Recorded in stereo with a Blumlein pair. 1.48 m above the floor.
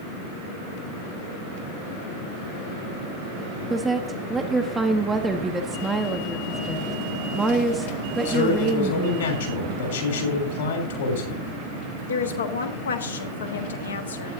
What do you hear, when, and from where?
3.7 s a woman speaking: 10° right, 0.8 m
8.2 s a man speaking: 60° left, 3 m
12.1 s a woman speaking: 65° left, 1.3 m